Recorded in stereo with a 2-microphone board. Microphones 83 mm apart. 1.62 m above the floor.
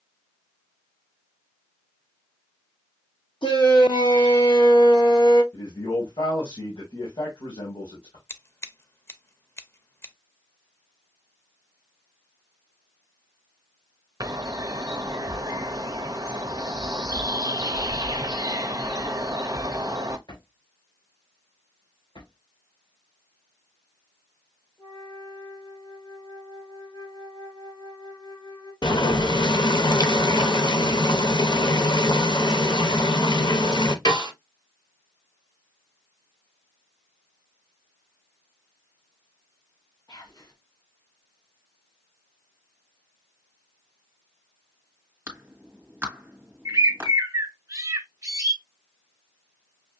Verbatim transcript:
It is the old fallacy that the effect resembles its own.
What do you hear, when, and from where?
3.4 s a shout: 80° left, 3 m
5.5 s a man speaking: 85° left, 2 m
8.3 s scissors: 30° left (ahead or behind), 0.6 m
14.2 s a bird: 50° right (ahead or behind), 0.6 m
20.3 s a drawer: 70° left (ahead or behind), 3 m
24.8 s a flute: 60° left (ahead or behind), 3 m
28.8 s boiling: 70° left (ahead or behind), 0.8 m
34.0 s a snare drum: 60° left (ahead or behind), 5 m
40.1 s whispering: 55° left (ahead or behind), 1.1 m
45.3 s a clap: 25° right (ahead or behind), 1.4 m
46.6 s a bird: 40° right (ahead or behind), 0.7 m